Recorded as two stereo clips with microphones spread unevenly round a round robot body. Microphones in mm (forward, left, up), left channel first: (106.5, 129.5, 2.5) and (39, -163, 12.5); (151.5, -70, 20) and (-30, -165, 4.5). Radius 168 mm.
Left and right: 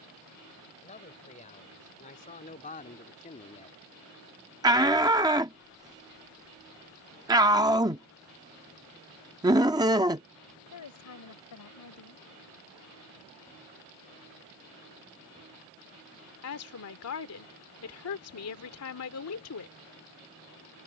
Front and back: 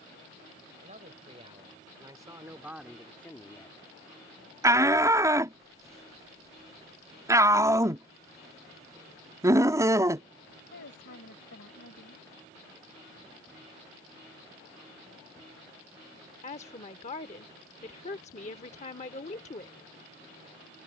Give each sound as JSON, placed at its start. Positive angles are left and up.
{"t": 0.8, "sound": "a man speaking", "azimuth_deg": 145}
{"t": 4.6, "sound": "a shout", "azimuth_deg": -160}
{"t": 10.7, "sound": "a woman speaking", "azimuth_deg": 65}
{"t": 16.4, "sound": "a woman speaking", "azimuth_deg": 85}